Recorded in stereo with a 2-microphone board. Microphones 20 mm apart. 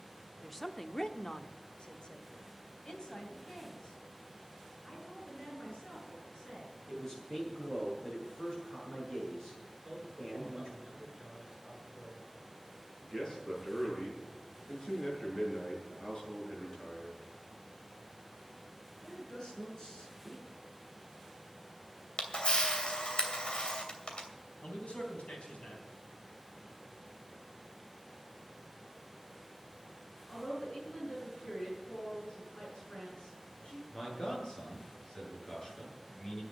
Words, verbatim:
There's something written on it, said Cedric. Inside the case. I told the man myself what to say. It was faint glow that at first caught my gaze. And guests left early, and soon after midnight, the household had retired. It does not speak. Under the circumstances now. Although the England of the period quarrels and fights France. My God, son, said Lukashka, meaning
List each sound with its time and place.
0.4 s a woman speaking: centre (ahead or behind), 0.9 m; by 6.8 s 40° left (ahead or behind), 7 m
6.9 s a man speaking: 25° left (ahead or behind), 8.5 m
9.7 s a man speaking: 20° right (ahead or behind), 7 m
13.0 s a man speaking: 35° left (ahead or behind), 8 m
19.0 s a woman speaking: 40° left (ahead or behind), 5.5 m
22.2 s a camera shutter: 50° left (ahead or behind), 2.5 m
24.6 s a man speaking: 70° left (ahead or behind), 4 m
30.3 s a woman speaking: 50° left (ahead or behind), 6.5 m
33.9 s a man speaking: 30° left (ahead or behind), 7 m